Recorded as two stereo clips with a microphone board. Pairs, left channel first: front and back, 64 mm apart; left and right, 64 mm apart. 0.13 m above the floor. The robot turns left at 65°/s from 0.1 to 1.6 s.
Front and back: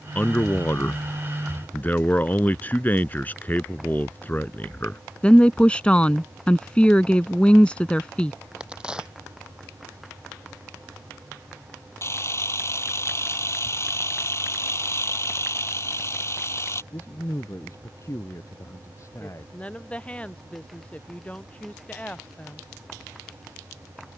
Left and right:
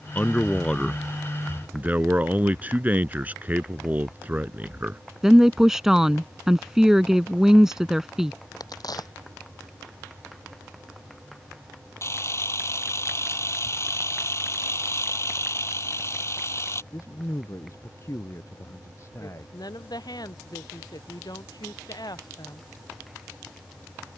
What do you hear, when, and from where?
0.1 s a man speaking: 50° left; by 5.0 s 40° right
5.2 s a woman speaking: 20° right
8.6 s a crack: 105° left
12.0 s a camera shutter: 45° left
16.9 s a man speaking: 45° left
19.2 s a woman speaking: 75° left